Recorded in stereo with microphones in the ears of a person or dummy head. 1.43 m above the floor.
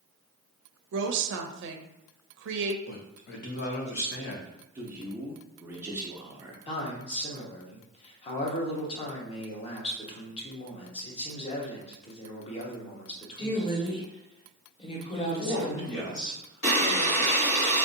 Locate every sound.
0.9 s a woman speaking: 70° right (ahead or behind), 0.5 m
2.9 s a man speaking: 60° left (ahead or behind), 0.7 m
4.8 s a man speaking: 10° right (ahead or behind), 0.7 m
6.7 s a man speaking: 35° left (ahead or behind), 0.9 m
13.4 s a woman speaking: 30° left (ahead or behind), 1.1 m
15.1 s a man speaking: 80° left, 2.0 m
16.6 s breathing: 70° left (ahead or behind), 1.6 m